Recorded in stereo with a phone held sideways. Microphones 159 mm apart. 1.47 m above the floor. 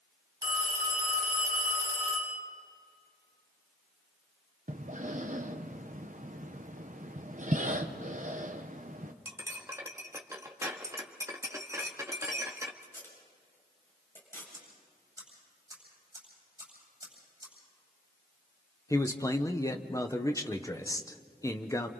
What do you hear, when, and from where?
0.4 s a phone ringing: 20° right (ahead or behind), 6 m
4.7 s breathing: 55° right (ahead or behind), 1.1 m
9.2 s cutlery clinking: 15° right (ahead or behind), 1.4 m
12.8 s tape being pulled: 15° left (ahead or behind), 6 m
14.5 s ticking: 20° right (ahead or behind), 8 m
18.9 s a man speaking: 20° left (ahead or behind), 1.1 m